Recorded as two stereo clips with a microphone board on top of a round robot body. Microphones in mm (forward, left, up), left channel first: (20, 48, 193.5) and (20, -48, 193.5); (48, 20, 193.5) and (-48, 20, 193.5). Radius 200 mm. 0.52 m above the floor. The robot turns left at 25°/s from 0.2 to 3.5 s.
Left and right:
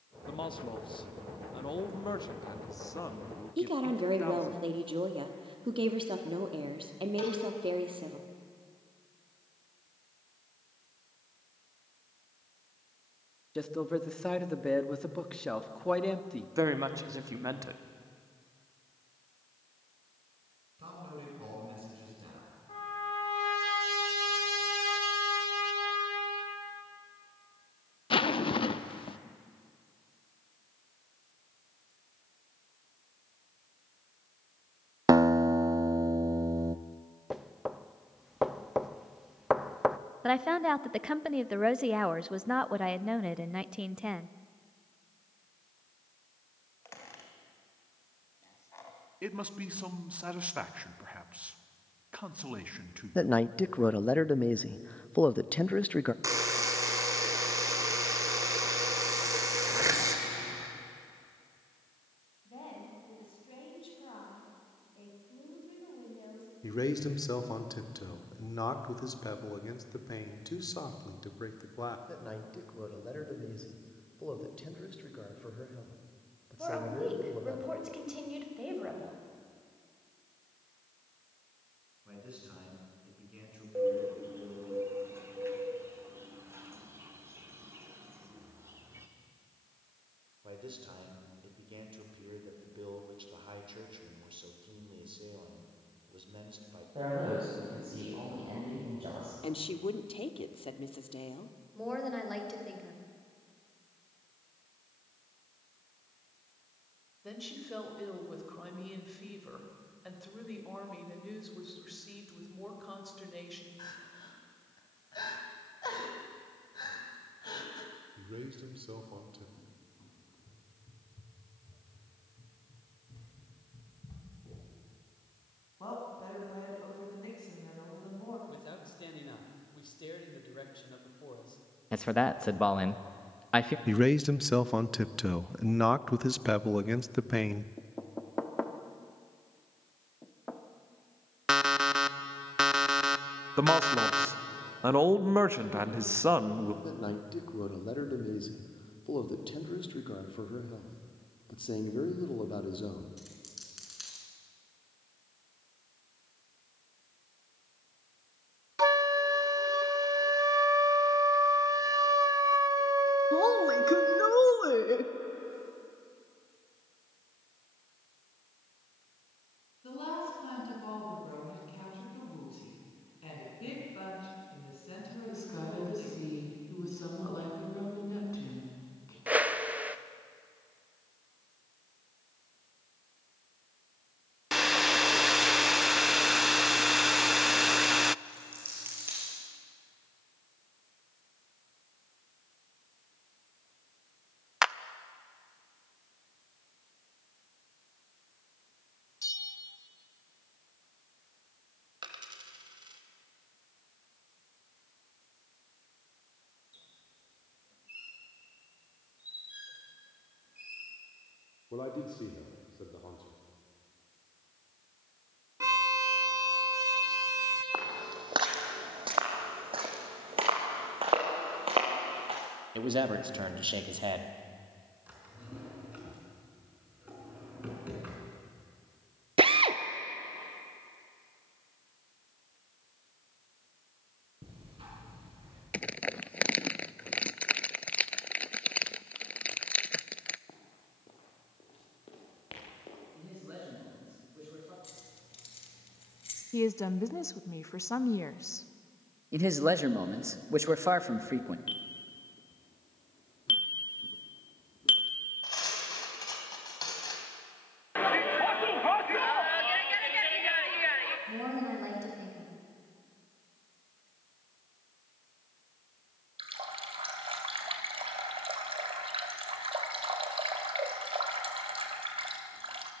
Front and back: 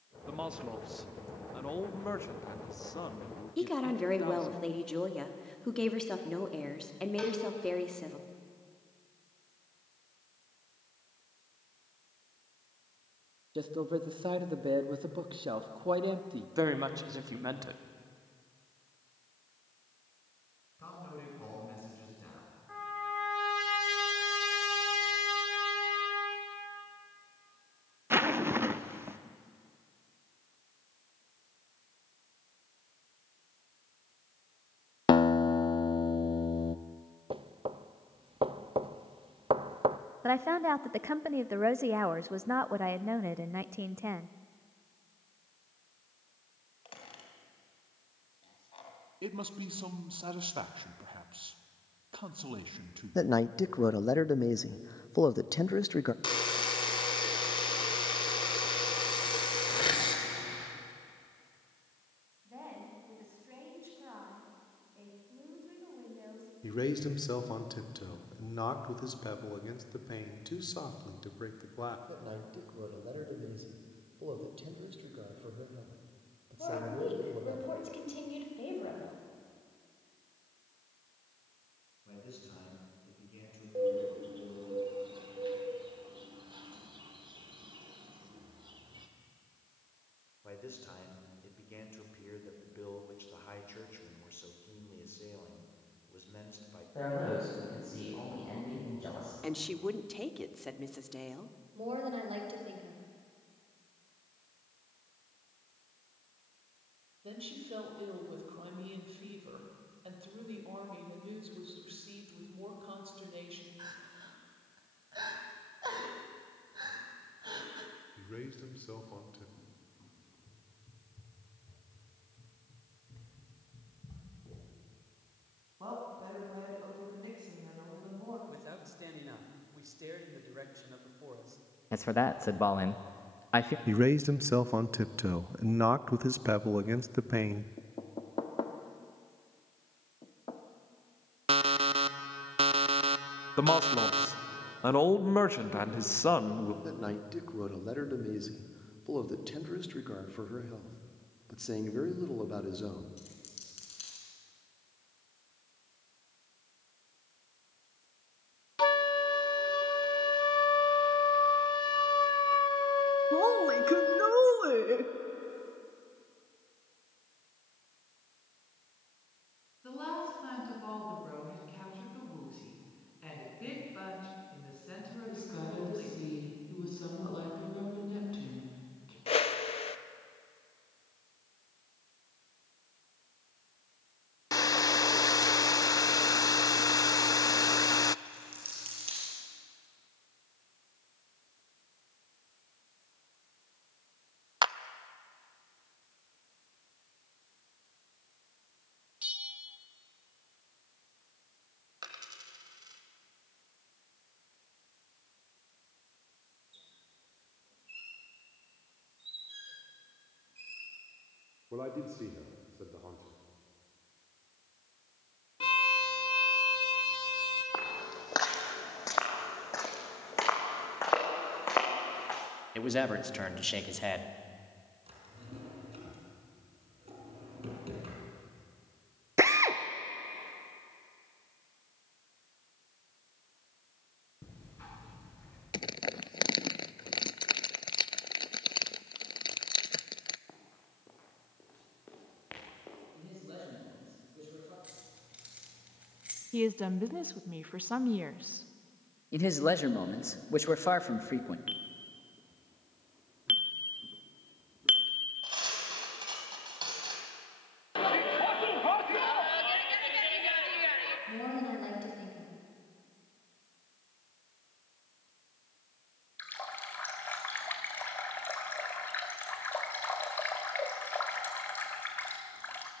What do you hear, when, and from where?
0.3 s a man speaking: 105° left, 1.1 m; by 4.6 s 25° left, 1.1 m
3.6 s a woman speaking: 85° right, 1.6 m
7.2 s a cowbell: 80° left, 5.5 m
13.6 s a man speaking: 170° left, 1.3 m
16.6 s a woman speaking: 140° right, 1.5 m
20.8 s a man speaking: 65° right, 8.5 m
22.7 s a trumpet: 95° left, 10 m
28.1 s a zipper: 115° left, 0.7 m
35.1 s a guitar: 35° right, 0.5 m
37.3 s knocking: 175° right, 0.7 m
40.2 s a woman speaking: 160° right, 0.7 m
46.9 s a squeak: 30° left, 2.5 m
49.2 s a man speaking: 165° right, 1.1 m
53.1 s a man speaking: 25° left, 0.7 m
56.2 s a buzzer: 35° right, 2.5 m
62.5 s a woman speaking: 115° left, 6.5 m
66.6 s a man speaking: 40° left, 1.8 m
72.1 s a man speaking: 170° left, 2.5 m
76.6 s a woman speaking: 5° right, 3.5 m
82.0 s a man speaking: 15° right, 8.5 m
83.8 s a bird: 150° right, 2.0 m
90.4 s a man speaking: 65° right, 3.5 m
97.0 s a man speaking: 55° right, 5 m
99.4 s a woman speaking: 90° left, 1.5 m
101.8 s a woman speaking: straight behind, 3.5 m
107.2 s a woman speaking: straight behind, 4 m
113.8 s crying: 135° left, 2.5 m
118.2 s a man speaking: 75° right, 2 m
119.6 s a cupboard door: 50° left, 5.5 m
125.8 s a woman speaking: 135° left, 6.5 m
128.5 s a man speaking: 125° left, 3 m
131.9 s a man speaking: 20° left, 1.0 m
133.9 s a man speaking: 175° right, 0.6 m
137.8 s knocking: 15° left, 1.6 m
141.5 s an alarm clock: 175° right, 0.8 m
143.6 s a man speaking: 45° right, 1.1 m
146.8 s a man speaking: 85° left, 2 m
153.2 s a dropped coin: straight ahead, 3.5 m
158.8 s a flute: 40° right, 0.8 m
163.3 s a woman speaking: 125° left, 1.3 m
169.8 s a woman speaking: 75° left, 8 m
175.3 s a woman speaking: 35° left, 7.5 m
179.3 s a whoosh: 15° right, 0.7 m
184.5 s a hair dryer: 5° right, 0.6 m
188.2 s a dropped coin: 160° right, 4.5 m
194.6 s a clap: 170° right, 0.7 m
199.2 s a bell: 110° left, 1.3 m
202.0 s a dropped coin: 130° right, 1.5 m
206.7 s a squeak: 165° right, 3.5 m
211.7 s a man speaking: 120° left, 1.9 m
215.6 s a violin: 30° right, 2 m
217.7 s footsteps: 45° right, 1.4 m; by 222.4 s 70° right, 4 m
222.8 s a man speaking: 85° right, 1.9 m
225.1 s a drawer: 165° right, 4 m
229.4 s a drill: 120° right, 0.6 m
234.4 s ticking: 65° right, 7.5 m
235.7 s crushing: 15° left, 0.5 m
240.5 s running footsteps: 65° left, 3 m; by 243.0 s 75° left, 7 m
243.1 s a man speaking: 160° right, 8 m
244.8 s keys jangling: 105° left, 3.5 m
246.5 s a woman speaking: 120° left, 0.9 m
249.3 s a man speaking: 45° right, 1.2 m
251.7 s a bell: 105° left, 1.4 m
255.4 s cutlery clinking: 140° left, 3 m
257.9 s a shout: 20° left, 1.9 m
261.3 s a woman speaking: 30° right, 6.5 m
266.4 s a running tap: 70° right, 2 m